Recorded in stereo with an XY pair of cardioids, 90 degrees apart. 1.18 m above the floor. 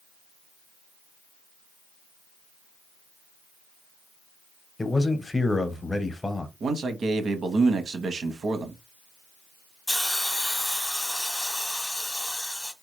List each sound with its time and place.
4.8 s a man speaking: 25° left, 0.9 m
6.6 s a man speaking: 60° right, 0.9 m
9.9 s a hiss: 10° left, 0.8 m